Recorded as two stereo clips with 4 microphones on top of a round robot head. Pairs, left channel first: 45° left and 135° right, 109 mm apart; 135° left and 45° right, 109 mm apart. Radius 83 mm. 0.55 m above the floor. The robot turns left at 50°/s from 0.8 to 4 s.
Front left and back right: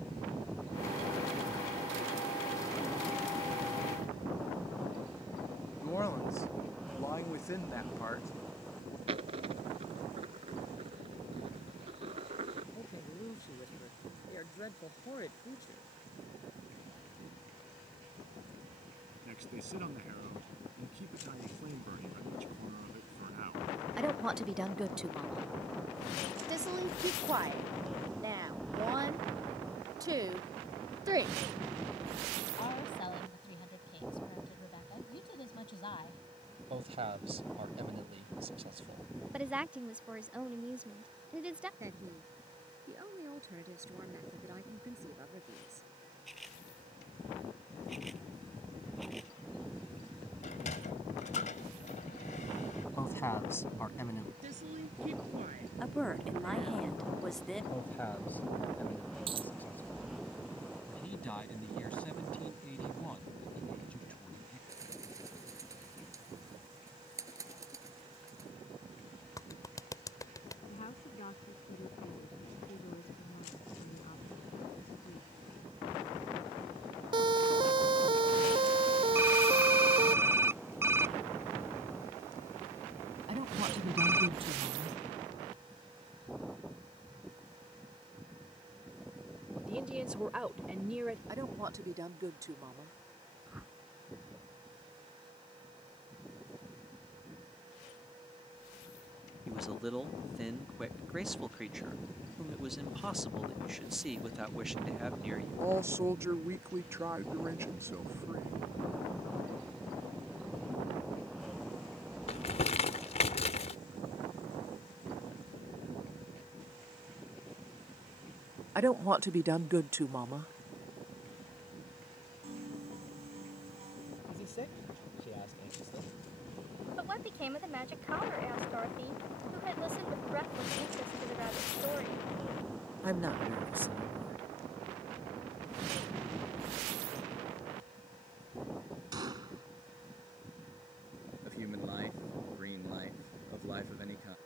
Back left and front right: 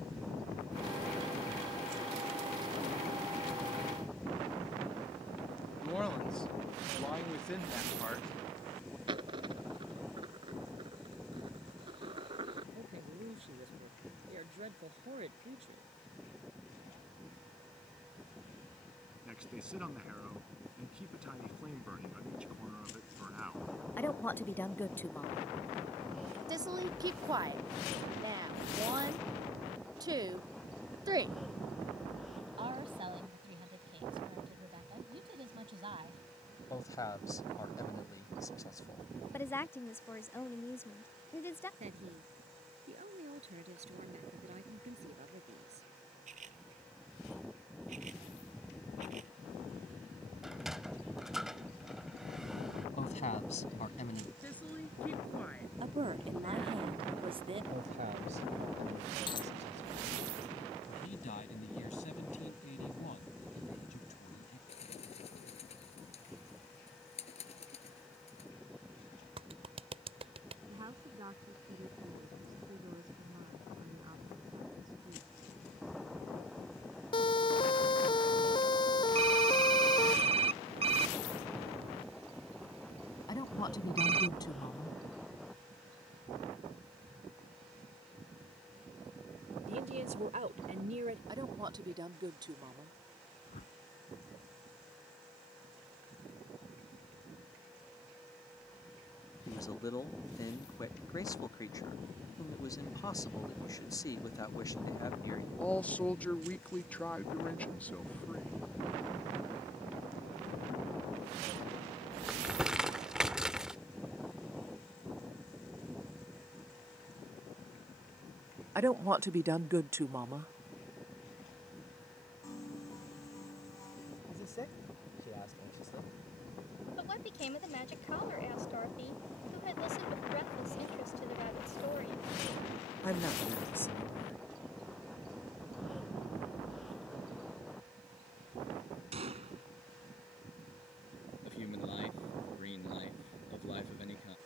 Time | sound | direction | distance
5.8 | a man speaking | 60° left | ?
9.1 | a dropped coin | 95° right | ?
12.8 | a man speaking | 15° right | ?
19.2 | a man speaking | 125° right | ?
24.0 | a woman speaking | 155° left | ?
26.5 | a woman speaking | 90° right | ?
32.6 | a woman speaking | straight ahead | ?
36.7 | a man speaking | 165° right | ?
39.3 | a woman speaking | 160° left | ?
41.8 | a woman speaking | 70° right | ?
46.3 | a camera shutter | 45° right | ?
50.4 | a sliding door | 40° left | ?
53.0 | a man speaking | 115° left | ?
54.4 | a woman speaking | 150° right | ?
55.8 | a woman speaking | 40° right | ?
57.7 | a man speaking | 30° right | ?
59.3 | a dropped coin | 175° right | ?
60.9 | a man speaking | 125° left | ?
64.7 | a bird | 165° left | ?
69.4 | a clap | 15° right | ?
70.7 | a woman speaking | 10° left | ?
77.1 | a siren | straight behind | ?
79.2 | typing on a keyboard | 70° right | ?
83.3 | a woman speaking | 170° right | ?
89.7 | a woman speaking | 55° right | ?
91.3 | a woman speaking | 85° right | ?
93.5 | a whoosh | 150° left | ?
99.5 | a man speaking | 140° left | ?
105.6 | a man speaking | 165° right | ?
112.3 | crumpling | 40° left | ?
118.8 | a woman speaking | 90° right | ?
122.4 | a piano | 165° right | ?
124.3 | a man speaking | 70° left | ?
127.0 | a woman speaking | 150° left | ?
133.0 | a man speaking | 175° left | ?
139.1 | a gunshot | 80° right | ?
141.4 | a man speaking | 160° left | ?